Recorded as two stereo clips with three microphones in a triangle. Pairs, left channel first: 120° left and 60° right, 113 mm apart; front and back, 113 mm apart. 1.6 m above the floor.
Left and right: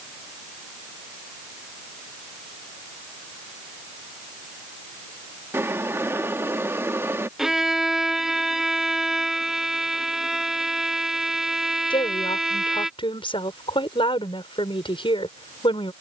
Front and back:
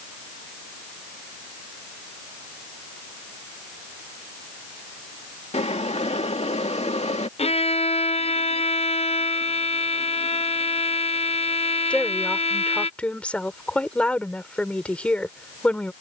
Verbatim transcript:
Jerry often talked to himself quite loud enough for me to hear when we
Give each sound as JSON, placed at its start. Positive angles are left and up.
{"t": 5.5, "sound": "boiling", "azimuth_deg": 5}
{"t": 7.4, "sound": "a violin", "azimuth_deg": 25}
{"t": 11.9, "sound": "a woman speaking", "azimuth_deg": 80}